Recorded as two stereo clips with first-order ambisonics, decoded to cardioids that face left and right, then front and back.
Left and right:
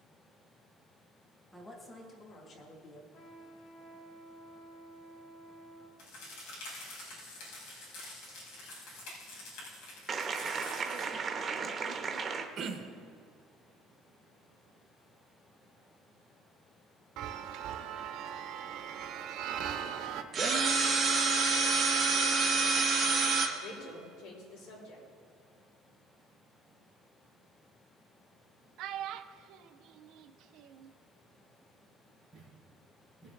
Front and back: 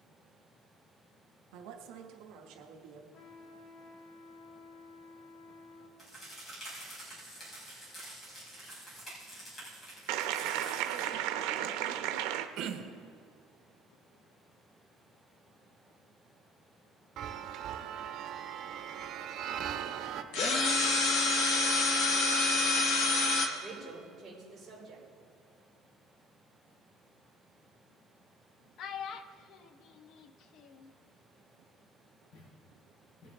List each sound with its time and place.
1.5 s a woman speaking: 170° left, 1.5 m; by 3.0 s 135° left, 1.8 m
3.1 s a trumpet: 40° left, 1.5 m
6.0 s a crack: 65° left, 5 m
10.1 s a clap: 160° right, 0.7 m
12.6 s throat clearing: 145° right, 0.8 m
17.2 s a chime: 130° right, 0.7 m
20.3 s a drill: 20° right, 1.6 m
23.6 s a woman speaking: 90° left, 4 m
28.8 s a child speaking: 50° right, 0.7 m
32.3 s a thud: 15° left, 4.5 m